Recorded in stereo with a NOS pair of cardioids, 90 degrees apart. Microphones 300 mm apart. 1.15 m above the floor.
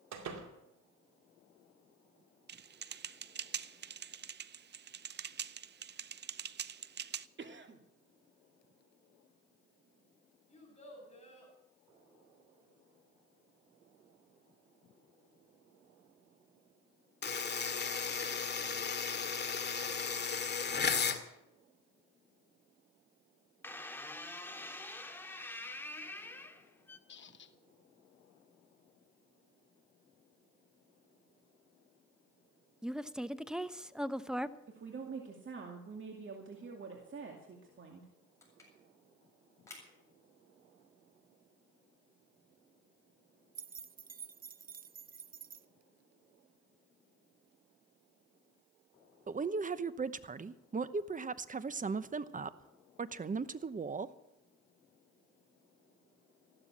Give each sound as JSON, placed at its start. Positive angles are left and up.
{"t": 0.1, "sound": "a door slam", "azimuth_deg": -65, "distance_m": 2.5}
{"t": 2.5, "sound": "typing on a keyboard", "azimuth_deg": -40, "distance_m": 0.6}
{"t": 7.4, "sound": "a cough", "azimuth_deg": -40, "distance_m": 2.0}
{"t": 10.5, "sound": "a child speaking", "azimuth_deg": 20, "distance_m": 7.5}
{"t": 17.2, "sound": "a buzzer", "azimuth_deg": 35, "distance_m": 1.9}
{"t": 23.6, "sound": "a squeak", "azimuth_deg": 5, "distance_m": 1.8}
{"t": 27.1, "sound": "a squeak", "azimuth_deg": 40, "distance_m": 1.1}
{"t": 32.8, "sound": "a woman speaking", "azimuth_deg": -5, "distance_m": 0.9}
{"t": 34.7, "sound": "a woman speaking", "azimuth_deg": -40, "distance_m": 2.5}
{"t": 38.4, "sound": "crushing", "azimuth_deg": 10, "distance_m": 7.5}
{"t": 43.5, "sound": "keys jangling", "azimuth_deg": -30, "distance_m": 0.7}
{"t": 49.3, "sound": "a woman speaking", "azimuth_deg": -30, "distance_m": 0.9}